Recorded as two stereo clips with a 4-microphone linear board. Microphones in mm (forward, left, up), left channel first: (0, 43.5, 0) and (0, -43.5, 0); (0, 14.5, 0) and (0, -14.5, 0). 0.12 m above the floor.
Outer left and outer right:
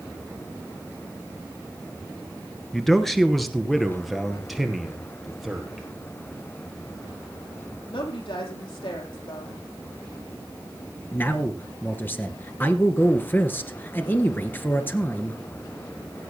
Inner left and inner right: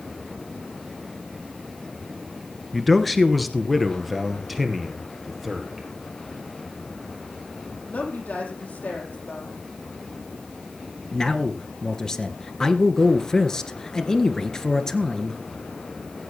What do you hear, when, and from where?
2.7 s a man speaking: 5° left (ahead or behind), 1.5 m; by 5.9 s centre (ahead or behind), 3.5 m
7.9 s a woman speaking: 70° left (ahead or behind), 5 m
11.1 s a man speaking: 25° left (ahead or behind), 1.8 m